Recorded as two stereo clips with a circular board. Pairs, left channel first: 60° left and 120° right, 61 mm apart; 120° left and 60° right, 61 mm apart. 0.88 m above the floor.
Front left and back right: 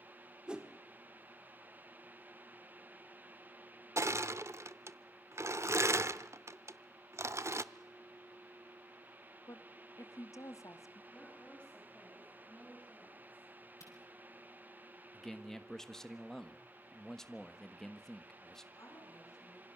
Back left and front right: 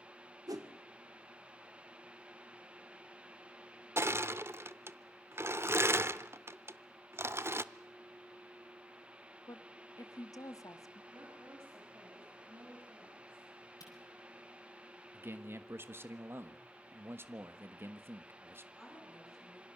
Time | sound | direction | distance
0.5 | a whoosh | 45° right | 1.6 m
4.0 | crushing | 100° right | 0.7 m
9.5 | a woman speaking | 90° left | 1.3 m
11.1 | a woman speaking | 15° right | 5.5 m
13.8 | a camera shutter | 95° left | 5 m
15.1 | a man speaking | 20° right | 1.4 m
18.8 | a woman speaking | 35° left | 10 m